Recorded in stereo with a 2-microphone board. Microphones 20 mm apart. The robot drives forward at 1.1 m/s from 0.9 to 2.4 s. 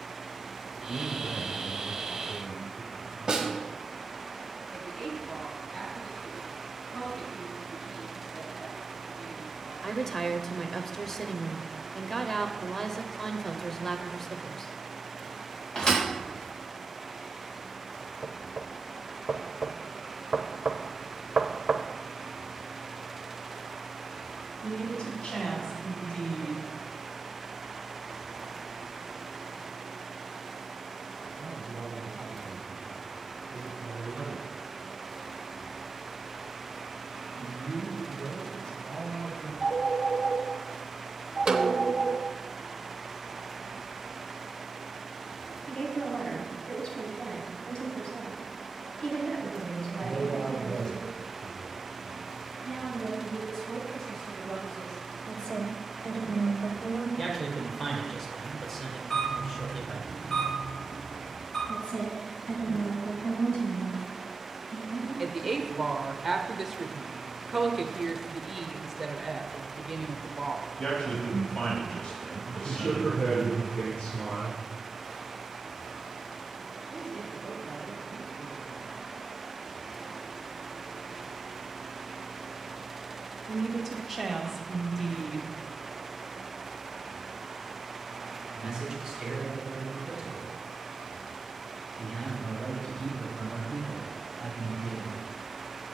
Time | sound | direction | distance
0.8 | a man speaking | 25° left (ahead or behind) | 1.1 m
3.3 | a snare drum | 30° right (ahead or behind) | 2 m
4.7 | a woman speaking | 30° left (ahead or behind) | 3 m
9.8 | a woman speaking | 20° left (ahead or behind) | 1.0 m
15.8 | a thud | 40° left (ahead or behind) | 4 m
18.2 | knocking | 45° right (ahead or behind) | 0.7 m
24.6 | a woman speaking | 65° left (ahead or behind) | 3.5 m
31.3 | a man speaking | 55° right (ahead or behind) | 2.5 m
37.3 | a man speaking | 65° left (ahead or behind) | 4 m
39.6 | a phone ringing | 30° left (ahead or behind) | 4.5 m
41.5 | a snare drum | 35° right (ahead or behind) | 1.0 m
45.7 | a woman speaking | 55° left (ahead or behind) | 3 m
50.0 | a man speaking | 35° left (ahead or behind) | 2 m
52.6 | a woman speaking | 25° left (ahead or behind) | 2 m
55.3 | a woman speaking | 40° left (ahead or behind) | 1.7 m
57.2 | a man speaking | 20° left (ahead or behind) | 1.6 m
59.1 | a camera shutter | 45° left (ahead or behind) | 4.5 m
61.7 | a woman speaking | 65° left (ahead or behind) | 3.5 m
65.2 | a woman speaking | 10° right (ahead or behind) | 0.9 m
70.8 | a man speaking | 60° left (ahead or behind) | 2.5 m
72.6 | a man speaking | 80° left | 5 m
76.9 | a woman speaking | 45° left (ahead or behind) | 5.5 m
83.5 | a woman speaking | centre (ahead or behind) | 1.8 m
88.5 | a man speaking | 25° right (ahead or behind) | 3 m
92.0 | a man speaking | 50° left (ahead or behind) | 2 m